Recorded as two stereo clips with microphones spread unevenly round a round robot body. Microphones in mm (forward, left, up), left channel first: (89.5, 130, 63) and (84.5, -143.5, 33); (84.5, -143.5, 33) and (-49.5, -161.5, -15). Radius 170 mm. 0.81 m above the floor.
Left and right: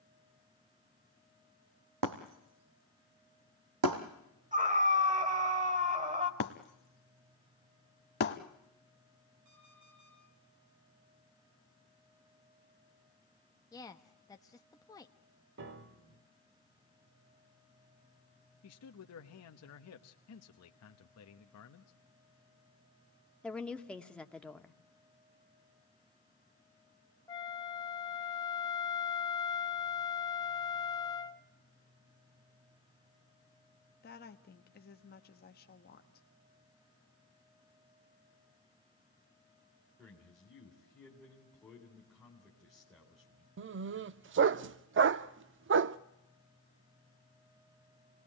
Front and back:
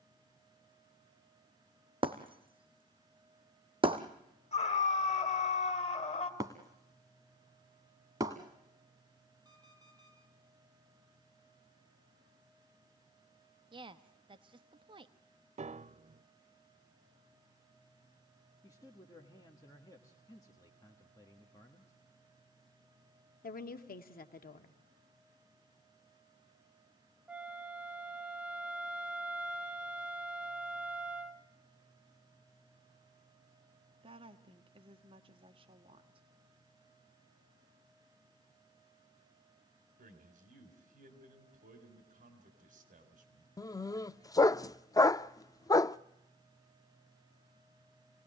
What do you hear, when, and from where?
2.0 s breaking glass: 115° right, 2 m
4.5 s a scream: 30° right, 3.5 m
6.4 s breaking glass: 105° left, 0.8 m
9.4 s an alarm clock: 110° right, 10 m
13.7 s a woman speaking: 170° left, 0.9 m
15.6 s a piano: 135° right, 0.5 m
18.6 s a man speaking: 90° left, 1.1 m
23.4 s a woman speaking: straight ahead, 1.6 m
27.3 s a flute: 65° left, 0.5 m
34.0 s a woman speaking: 150° left, 1.1 m
40.0 s a man speaking: straight behind, 3.5 m
43.6 s a dog barking: 45° right, 0.5 m